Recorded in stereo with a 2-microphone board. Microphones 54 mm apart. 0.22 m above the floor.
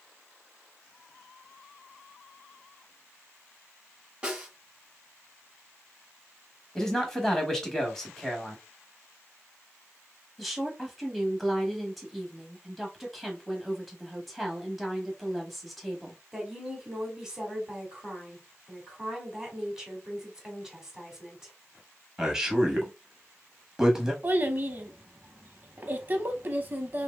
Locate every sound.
4.2 s a snare drum: 20° right (ahead or behind), 1.9 m
6.8 s a man speaking: 10° left (ahead or behind), 1.2 m
10.4 s a woman speaking: centre (ahead or behind), 1.2 m
16.3 s a woman speaking: 10° right (ahead or behind), 1.7 m
22.2 s a man speaking: 10° right (ahead or behind), 1.0 m
24.2 s a child speaking: 40° right (ahead or behind), 0.7 m